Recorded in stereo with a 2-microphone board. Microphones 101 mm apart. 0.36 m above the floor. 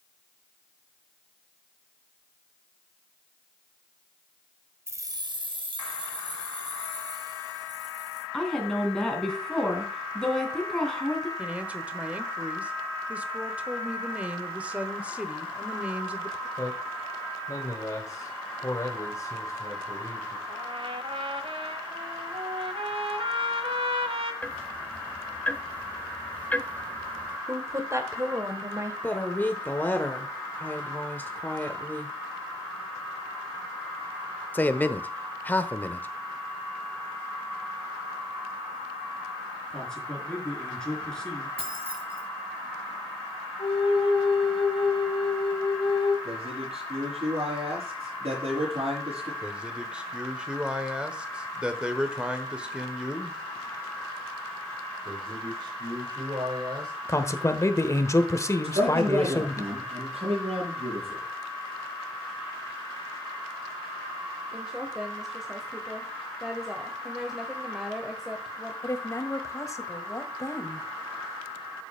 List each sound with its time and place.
4.9 s keys jangling: 25° right (ahead or behind), 0.8 m; by 8.2 s 40° right (ahead or behind), 4 m
8.3 s a woman speaking: 5° left (ahead or behind), 3 m
11.4 s a woman speaking: 15° right (ahead or behind), 1.1 m
16.6 s a man speaking: 30° left (ahead or behind), 1.8 m
20.5 s a trumpet: 65° right (ahead or behind), 1.2 m
24.4 s ticking: 15° left (ahead or behind), 0.8 m
27.5 s a woman speaking: 30° right (ahead or behind), 1.5 m
29.0 s a woman speaking: 20° left (ahead or behind), 1.3 m
34.5 s a man speaking: 20° left (ahead or behind), 0.8 m
39.7 s a man speaking: 5° left (ahead or behind), 4.5 m
41.6 s keys jangling: 75° right (ahead or behind), 6 m
43.6 s a flute: 70° left (ahead or behind), 1.3 m
46.2 s a man speaking: 85° right, 7 m
49.4 s a man speaking: 10° right (ahead or behind), 1.3 m
55.0 s a man speaking: 45° right (ahead or behind), 6.5 m
57.1 s a man speaking: 30° left (ahead or behind), 1.0 m
58.6 s a man speaking: 80° right, 7.5 m
64.5 s a woman speaking: 5° right (ahead or behind), 1.3 m
68.8 s a woman speaking: 30° left (ahead or behind), 1.5 m